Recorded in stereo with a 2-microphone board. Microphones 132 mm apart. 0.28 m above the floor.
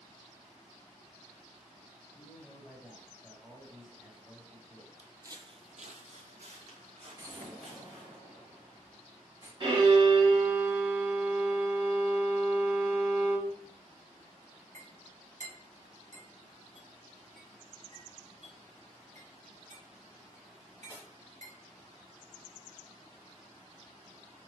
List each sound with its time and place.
2.1 s a man speaking: centre (ahead or behind), 2 m
5.0 s footsteps: 10° right (ahead or behind), 0.6 m; by 8.2 s 45° right (ahead or behind), 2 m
7.2 s an explosion: 25° right (ahead or behind), 1.5 m
9.6 s a violin: 35° right (ahead or behind), 2 m
14.7 s a clink: 70° right (ahead or behind), 2.5 m
20.9 s cutlery clinking: 15° right (ahead or behind), 1.5 m